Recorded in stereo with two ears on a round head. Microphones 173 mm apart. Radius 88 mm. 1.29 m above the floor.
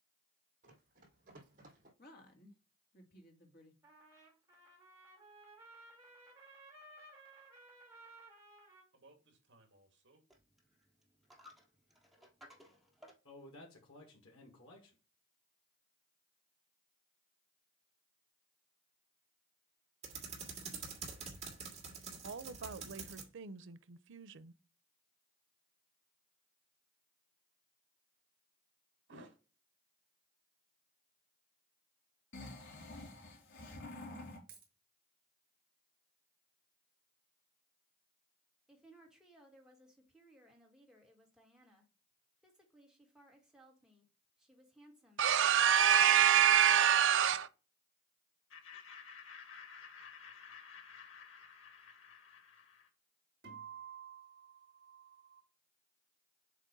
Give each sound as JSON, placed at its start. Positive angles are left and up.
{"t": 0.6, "sound": "running footsteps", "side_deg": -40, "distance_m": 4.0}
{"t": 2.0, "sound": "a woman speaking", "side_deg": 50, "distance_m": 1.9}
{"t": 3.8, "sound": "a trumpet", "side_deg": -15, "distance_m": 2.0}
{"t": 8.9, "sound": "a man speaking", "side_deg": -60, "distance_m": 2.0}
{"t": 10.3, "sound": "a dropped coin", "side_deg": 0, "distance_m": 1.4}
{"t": 13.2, "sound": "a man speaking", "side_deg": 80, "distance_m": 2.0}
{"t": 20.0, "sound": "typing on a keyboard", "side_deg": -35, "distance_m": 1.8}
{"t": 22.2, "sound": "a woman speaking", "side_deg": -70, "distance_m": 0.6}
{"t": 29.1, "sound": "a thud", "side_deg": -65, "distance_m": 1.9}
{"t": 32.3, "sound": "snoring", "side_deg": 65, "distance_m": 3.0}
{"t": 34.5, "sound": "a dropped coin", "side_deg": -50, "distance_m": 2.0}
{"t": 38.7, "sound": "a woman speaking", "side_deg": -5, "distance_m": 1.9}
{"t": 45.2, "sound": "a scream", "side_deg": -70, "distance_m": 0.6}
{"t": 48.5, "sound": "laughter", "side_deg": 75, "distance_m": 2.0}
{"t": 53.4, "sound": "a guitar", "side_deg": -50, "distance_m": 3.5}